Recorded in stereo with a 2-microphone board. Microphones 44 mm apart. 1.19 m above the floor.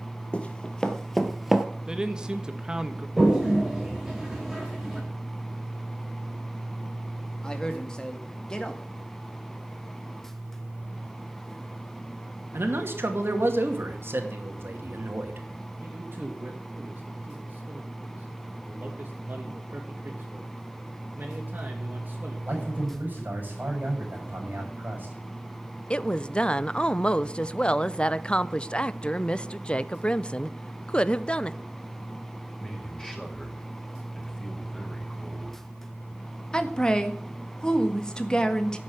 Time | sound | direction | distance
0.3 | running footsteps | 25° left (ahead or behind) | 1.8 m
1.9 | a man speaking | 15° right (ahead or behind) | 1.5 m
3.2 | a toilet flushing | 15° right (ahead or behind) | 5.5 m
7.4 | a man speaking | 15° left (ahead or behind) | 2 m
12.5 | a man speaking | 65° right (ahead or behind) | 2 m
15.8 | a man speaking | 50° right (ahead or behind) | 2.5 m
22.4 | a man speaking | 45° right (ahead or behind) | 6.5 m
25.9 | a woman speaking | 25° left (ahead or behind) | 0.5 m
32.6 | a man speaking | 20° left (ahead or behind) | 3 m
36.5 | a woman speaking | 20° left (ahead or behind) | 1.6 m